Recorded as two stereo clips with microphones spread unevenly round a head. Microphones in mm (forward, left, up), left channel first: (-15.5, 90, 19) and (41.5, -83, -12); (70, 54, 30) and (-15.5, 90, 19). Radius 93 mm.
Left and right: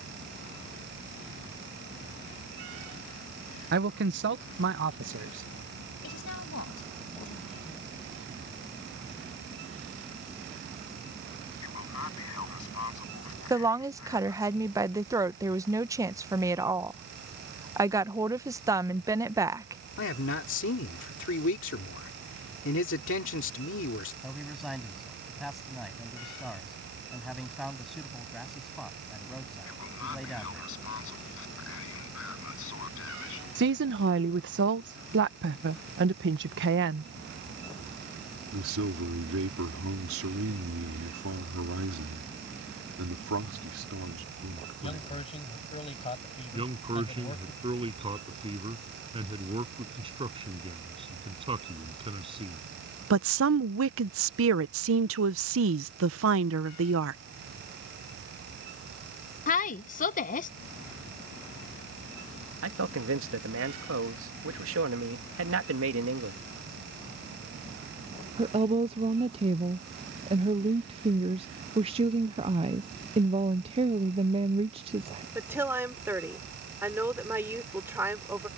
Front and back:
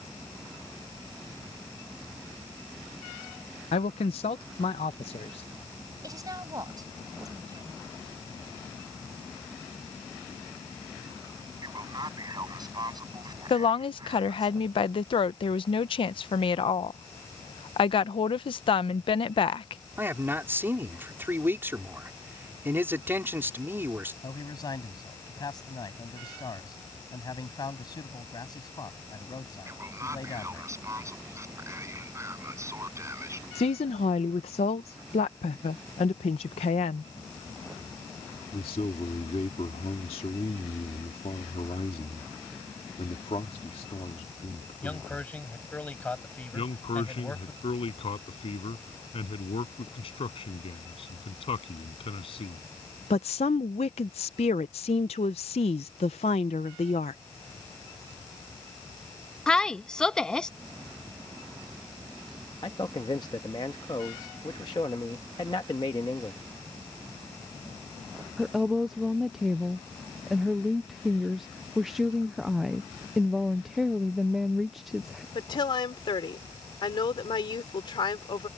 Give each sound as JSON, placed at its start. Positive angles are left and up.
{"t": 3.7, "sound": "a man speaking", "azimuth_deg": -45}
{"t": 6.0, "sound": "a woman speaking", "azimuth_deg": 110}
{"t": 11.6, "sound": "a man speaking", "azimuth_deg": 115}
{"t": 13.5, "sound": "a woman speaking", "azimuth_deg": 0}
{"t": 20.0, "sound": "a man speaking", "azimuth_deg": 90}
{"t": 24.2, "sound": "a man speaking", "azimuth_deg": 20}
{"t": 29.6, "sound": "a man speaking", "azimuth_deg": 100}
{"t": 33.5, "sound": "a woman speaking", "azimuth_deg": -45}
{"t": 38.5, "sound": "a man speaking", "azimuth_deg": -75}
{"t": 44.8, "sound": "a man speaking", "azimuth_deg": 50}
{"t": 46.5, "sound": "a man speaking", "azimuth_deg": -10}
{"t": 53.1, "sound": "a woman speaking", "azimuth_deg": -65}
{"t": 59.5, "sound": "a woman speaking", "azimuth_deg": 60}
{"t": 62.6, "sound": "a man speaking", "azimuth_deg": -90}
{"t": 68.4, "sound": "a woman speaking", "azimuth_deg": -120}
{"t": 75.3, "sound": "a woman speaking", "azimuth_deg": 10}